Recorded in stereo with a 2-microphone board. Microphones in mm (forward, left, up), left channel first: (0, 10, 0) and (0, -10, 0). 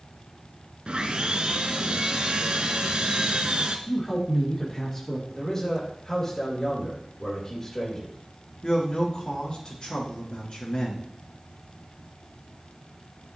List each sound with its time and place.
0.9 s sawing: 60° right (ahead or behind), 0.8 m
3.9 s a man speaking: 25° left (ahead or behind), 1.9 m
5.3 s a man speaking: 25° left (ahead or behind), 3 m
8.6 s a man speaking: 50° left (ahead or behind), 2.5 m